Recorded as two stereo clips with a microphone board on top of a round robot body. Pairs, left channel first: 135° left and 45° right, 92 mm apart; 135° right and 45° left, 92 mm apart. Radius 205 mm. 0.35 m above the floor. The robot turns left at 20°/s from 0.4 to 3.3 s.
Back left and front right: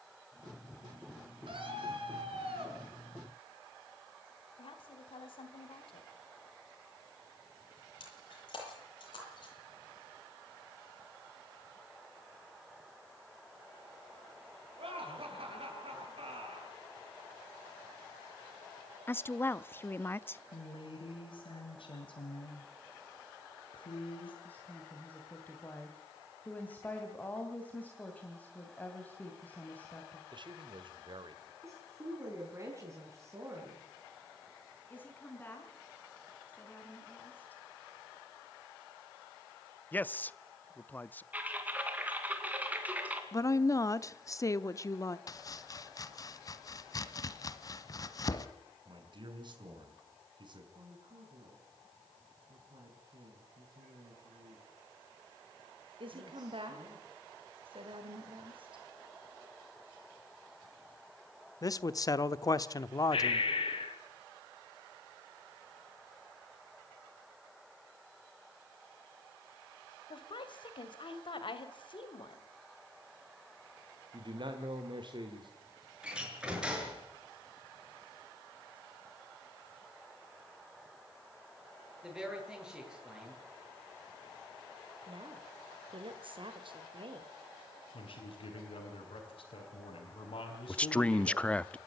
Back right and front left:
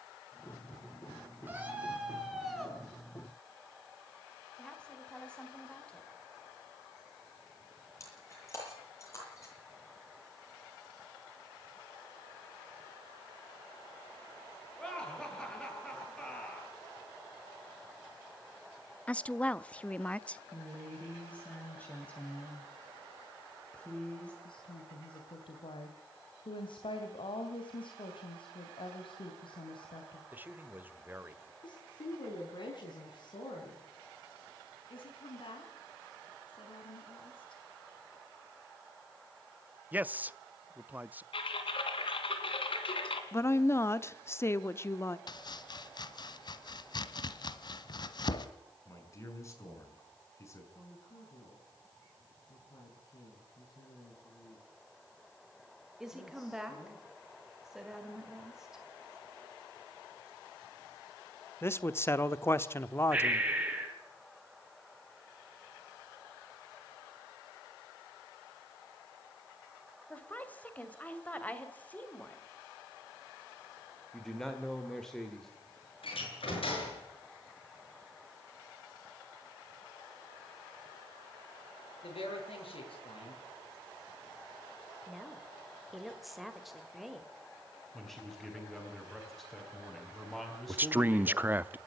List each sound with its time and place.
1.5 s a scream: 25° right, 7 m; by 2.8 s 50° right, 7 m
4.6 s a woman speaking: 145° left, 4 m
8.0 s breaking glass: 170° left, 9 m
14.8 s laughter: 55° right, 8 m
19.1 s a woman speaking: 165° left, 0.9 m
20.5 s a woman speaking: 150° left, 3 m
24.4 s a woman speaking: 155° right, 3 m
30.3 s a man speaking: 25° right, 2 m
31.6 s a woman speaking: 105° right, 5 m
34.9 s a woman speaking: 155° right, 5 m
39.9 s a man speaking: 90° left, 0.8 m
41.3 s typing on a keyboard: 120° right, 3 m
43.3 s a woman speaking: 175° left, 1.2 m
45.3 s chopping: 175° right, 1.3 m
48.9 s a man speaking: 80° right, 5.5 m
50.8 s a woman speaking: 80° right, 6.5 m
56.0 s a woman speaking: 40° right, 2.5 m
61.6 s a man speaking: 170° left, 1.2 m
63.1 s breathing: 120° left, 4 m
70.1 s a woman speaking: 155° left, 3 m
74.1 s a man speaking: 50° right, 2.5 m
76.0 s a door slam: 125° right, 7 m
82.0 s a woman speaking: 130° right, 7.5 m
85.1 s a woman speaking: 45° right, 2 m
87.9 s a man speaking: 140° left, 5 m
90.7 s a man speaking: 80° left, 0.9 m